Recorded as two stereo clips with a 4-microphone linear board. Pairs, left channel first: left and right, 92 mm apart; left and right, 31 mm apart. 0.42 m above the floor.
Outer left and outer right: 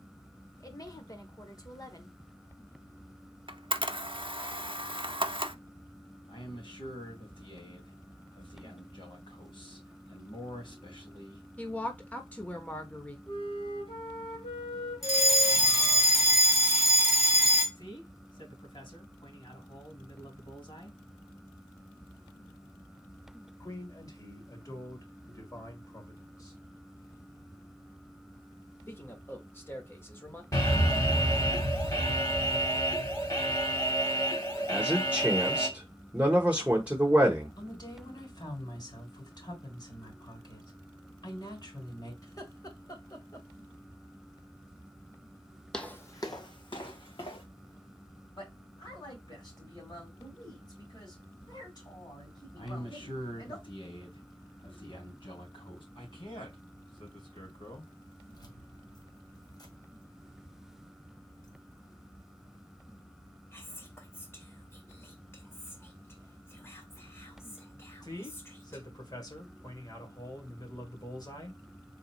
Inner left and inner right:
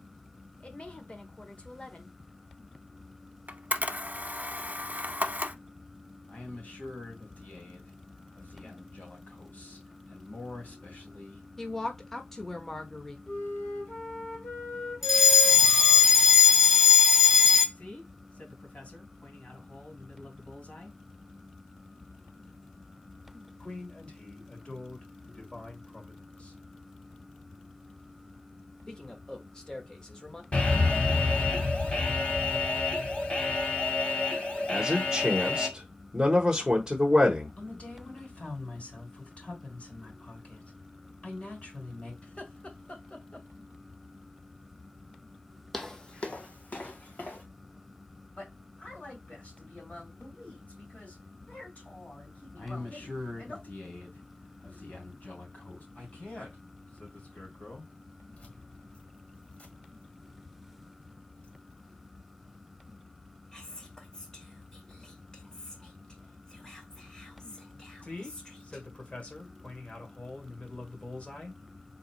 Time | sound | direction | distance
0.6 | a woman speaking | 40° left (ahead or behind) | 1.1 m
3.5 | a camera shutter | 65° right (ahead or behind) | 0.5 m
6.3 | a man speaking | 65° left (ahead or behind) | 3 m
11.6 | a woman speaking | 15° left (ahead or behind) | 1.0 m
13.3 | a flute | 70° left (ahead or behind) | 3 m
15.0 | a fire alarm | 5° right (ahead or behind) | 2 m
17.8 | a man speaking | 60° left (ahead or behind) | 2.5 m
23.6 | a man speaking | 40° left (ahead or behind) | 2 m
28.9 | a man speaking | 25° left (ahead or behind) | 1.2 m
30.5 | an alarm | 40° left (ahead or behind) | 2 m
34.7 | a man speaking | 15° right (ahead or behind) | 1.2 m
37.6 | a woman speaking | 50° left (ahead or behind) | 3 m
42.2 | laughter | 45° left (ahead or behind) | 1.9 m
45.7 | footsteps | 5° left (ahead or behind) | 0.8 m
48.4 | a man speaking | 50° left (ahead or behind) | 3.5 m
52.6 | a man speaking | 70° left (ahead or behind) | 3 m
56.0 | a man speaking | 55° left (ahead or behind) | 2.5 m
58.3 | keys jangling | 50° left (ahead or behind) | 1.6 m
63.5 | whispering | 25° left (ahead or behind) | 1.8 m
68.0 | a man speaking | 45° left (ahead or behind) | 1.8 m